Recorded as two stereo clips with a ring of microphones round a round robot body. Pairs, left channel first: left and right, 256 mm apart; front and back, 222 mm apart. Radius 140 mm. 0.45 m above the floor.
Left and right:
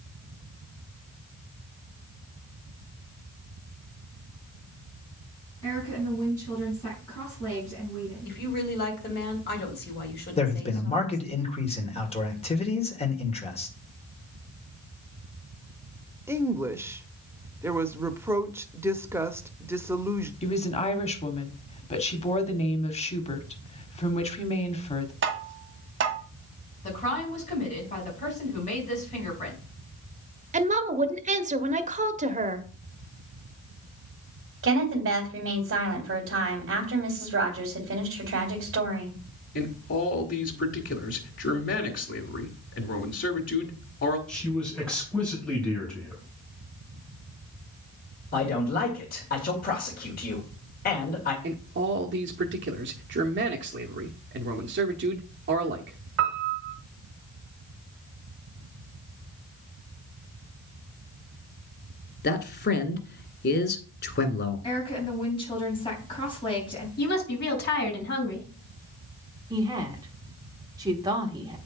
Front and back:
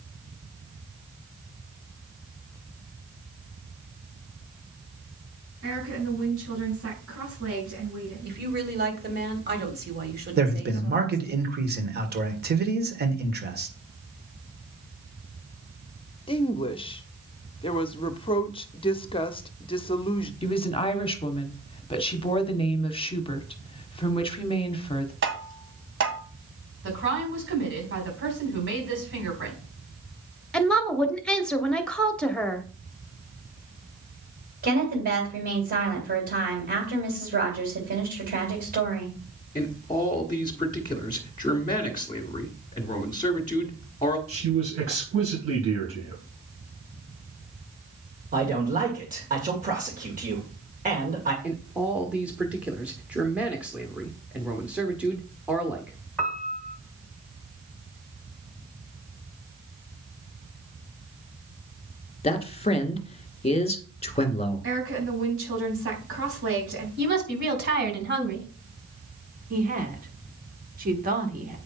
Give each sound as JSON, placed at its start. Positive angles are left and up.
{"t": 5.6, "sound": "a woman speaking", "azimuth_deg": 170, "distance_m": 6.0}
{"t": 8.2, "sound": "a woman speaking", "azimuth_deg": 140, "distance_m": 3.0}
{"t": 10.4, "sound": "a man speaking", "azimuth_deg": 150, "distance_m": 2.0}
{"t": 16.3, "sound": "a woman speaking", "azimuth_deg": -20, "distance_m": 0.8}
{"t": 20.4, "sound": "a woman speaking", "azimuth_deg": 45, "distance_m": 1.4}
{"t": 25.2, "sound": "tapping", "azimuth_deg": -135, "distance_m": 2.0}
{"t": 26.8, "sound": "a woman speaking", "azimuth_deg": 155, "distance_m": 4.0}
{"t": 30.5, "sound": "a woman speaking", "azimuth_deg": -85, "distance_m": 1.2}
{"t": 34.6, "sound": "a woman speaking", "azimuth_deg": -135, "distance_m": 2.5}
{"t": 39.5, "sound": "a man speaking", "azimuth_deg": 65, "distance_m": 1.9}
{"t": 44.3, "sound": "a man speaking", "azimuth_deg": 175, "distance_m": 4.0}
{"t": 48.3, "sound": "a man speaking", "azimuth_deg": 135, "distance_m": 2.0}
{"t": 51.4, "sound": "a man speaking", "azimuth_deg": -100, "distance_m": 0.9}
{"t": 56.2, "sound": "a piano", "azimuth_deg": -85, "distance_m": 1.3}
{"t": 62.2, "sound": "a man speaking", "azimuth_deg": 55, "distance_m": 1.8}
{"t": 64.6, "sound": "a woman speaking", "azimuth_deg": 160, "distance_m": 4.0}
{"t": 67.0, "sound": "a woman speaking", "azimuth_deg": 140, "distance_m": 3.5}
{"t": 69.5, "sound": "a woman speaking", "azimuth_deg": -160, "distance_m": 1.7}